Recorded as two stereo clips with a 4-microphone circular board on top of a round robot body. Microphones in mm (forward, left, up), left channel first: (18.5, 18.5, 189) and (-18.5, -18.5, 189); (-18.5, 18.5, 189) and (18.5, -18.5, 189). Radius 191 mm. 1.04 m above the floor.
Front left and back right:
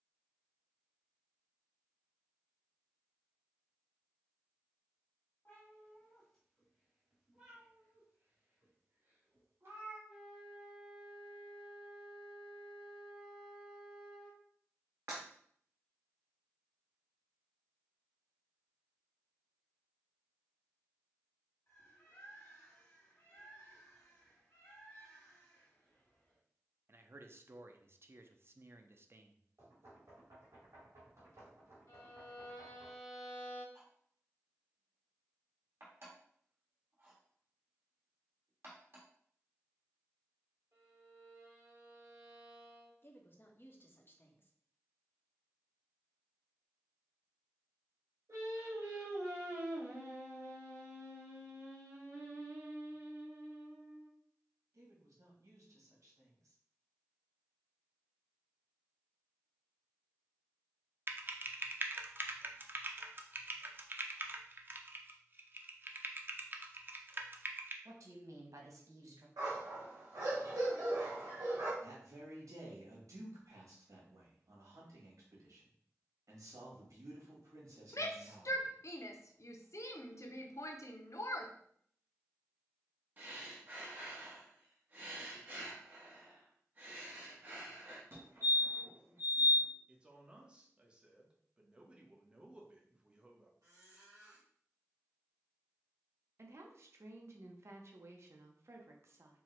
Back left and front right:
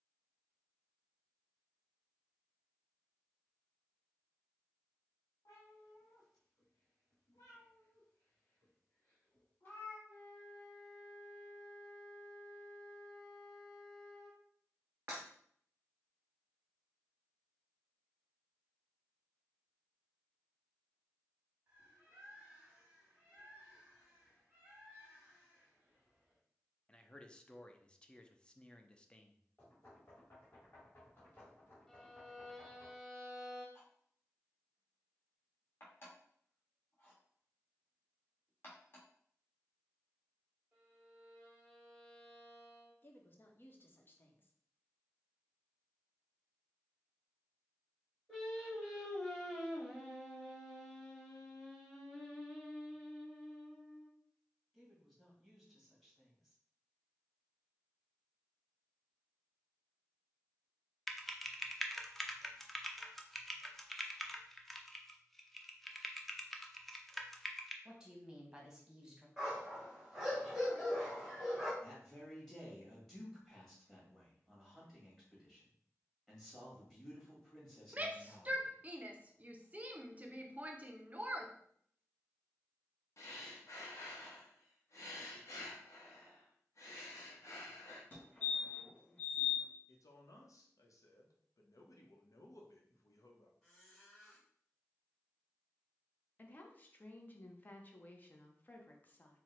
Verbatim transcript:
And I heard his story and his tears with sneering disdain. David was not used to such things. David was not used to such things. What do you mean by this eavesdropping? That very day, a duke passed that way on a hunting expedition and saw the beautiful princess in the tower. Mister Penis, you seem to be pointing north. It's on us, I said, but nobody will know of it if we hold up. And how strange an infatuation on Frederick's side.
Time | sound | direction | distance
5.5 | a cat meowing | 105° left | 1.2 m
10.1 | a flute | 145° left | 1.0 m
15.1 | breaking glass | 105° right | 0.5 m
21.7 | a bird | 5° left | 1.0 m
26.9 | a man speaking | 155° right | 0.7 m
29.6 | knocking | 165° right | 2.5 m
31.9 | a violin | 60° left | 1.4 m
33.8 | cutlery clinking | 175° right | 1.5 m
40.7 | a violin | 130° right | 0.7 m
43.0 | a woman speaking | 90° left | 1.1 m
48.3 | singing | 150° right | 2.5 m
54.7 | a woman speaking | 135° right | 1.9 m
61.1 | typing on a keyboard | 140° right | 0.8 m
67.8 | a woman speaking | 125° right | 1.3 m
69.4 | a dog barking | 135° right | 1.6 m
71.8 | a man speaking | 140° right | 2 m
77.9 | a shout | 15° left | 0.6 m
83.2 | breathing | 170° left | 0.9 m
88.1 | a fire alarm | 170° right | 2.5 m
89.9 | a man speaking | 155° left | 0.9 m
93.6 | a squeak | 150° right | 2.0 m
96.4 | a woman speaking | 170° right | 0.8 m